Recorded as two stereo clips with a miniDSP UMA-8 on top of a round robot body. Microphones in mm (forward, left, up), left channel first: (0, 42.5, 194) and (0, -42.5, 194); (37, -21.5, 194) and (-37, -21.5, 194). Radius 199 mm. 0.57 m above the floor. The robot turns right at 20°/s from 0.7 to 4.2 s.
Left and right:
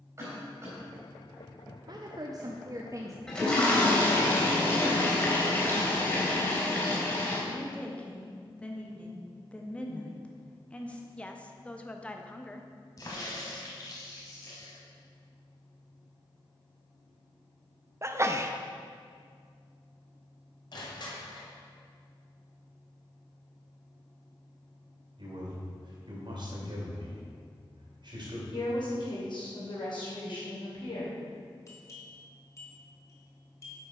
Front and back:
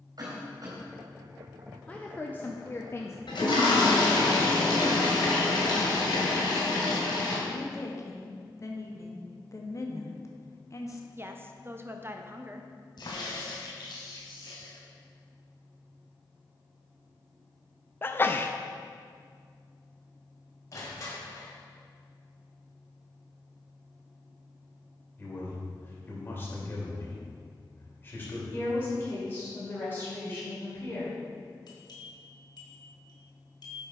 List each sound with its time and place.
0.2 s a cough: 150° right, 3.5 m; by 0.8 s 145° right, 3.5 m
1.9 s a woman speaking: 70° right, 0.8 m; by 3.2 s 45° right, 0.8 m
3.3 s a toilet flushing: 10° left, 2.5 m; by 7.4 s 25° left, 2.5 m
7.5 s a woman speaking: 20° left, 1.4 m
11.2 s a woman speaking: 155° left, 0.9 m
13.0 s a crack: 35° left, 0.6 m
18.0 s a sneeze: 50° right, 0.6 m
20.7 s crushing: 50° left, 1.4 m
25.2 s a man speaking: 65° right, 2.5 m
28.5 s a woman speaking: 60° left, 2.5 m
31.7 s a bell: 30° left, 1.3 m